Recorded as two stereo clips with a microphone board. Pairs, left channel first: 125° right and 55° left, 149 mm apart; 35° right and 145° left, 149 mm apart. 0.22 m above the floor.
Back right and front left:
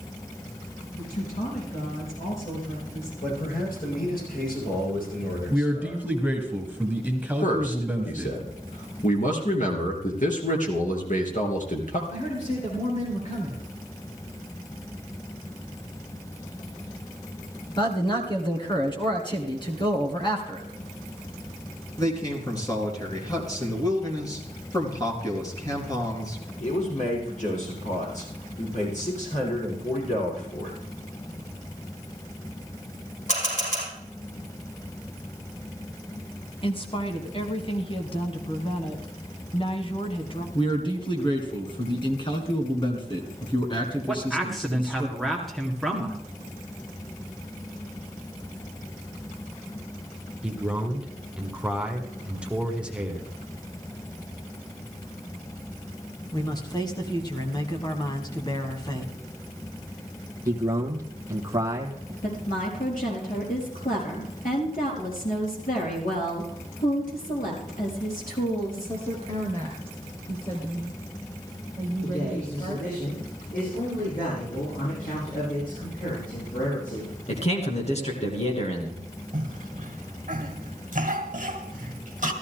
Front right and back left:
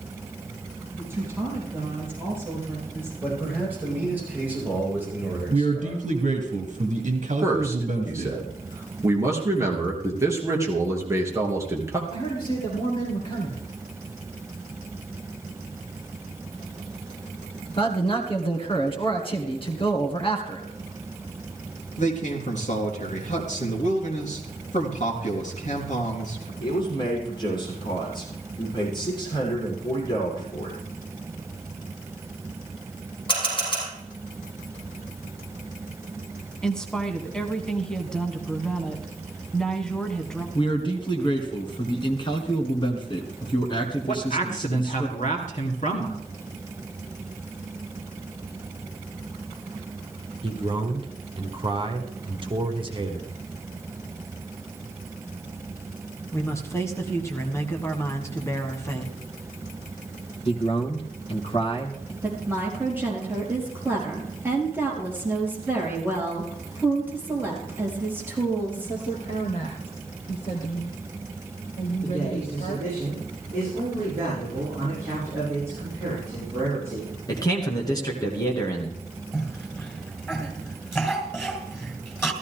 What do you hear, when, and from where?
0.9 s a woman speaking: 140° right, 5.5 m
3.2 s a man speaking: 135° right, 9.5 m
5.5 s a man speaking: 145° left, 1.7 m
7.4 s a man speaking: 145° right, 2.5 m
12.1 s a man speaking: 90° right, 3.5 m
17.8 s a man speaking: 75° right, 2.5 m
22.0 s a man speaking: 60° right, 3 m
26.6 s a man speaking: 90° right, 7 m
33.3 s a camera shutter: 90° right, 6 m
36.6 s a woman speaking: 115° right, 1.2 m
40.5 s a man speaking: 80° right, 2 m
44.1 s a man speaking: 35° right, 2.5 m
50.4 s a man speaking: 135° left, 1.5 m
56.3 s a man speaking: 90° right, 1.4 m
60.5 s a man speaking: 5° right, 1.4 m
62.2 s a woman speaking: 140° right, 4.5 m
68.8 s a woman speaking: 70° right, 2 m
72.0 s a man speaking: 145° right, 9 m
77.3 s a man speaking: 95° right, 2.5 m
79.3 s a cough: 40° left, 2.5 m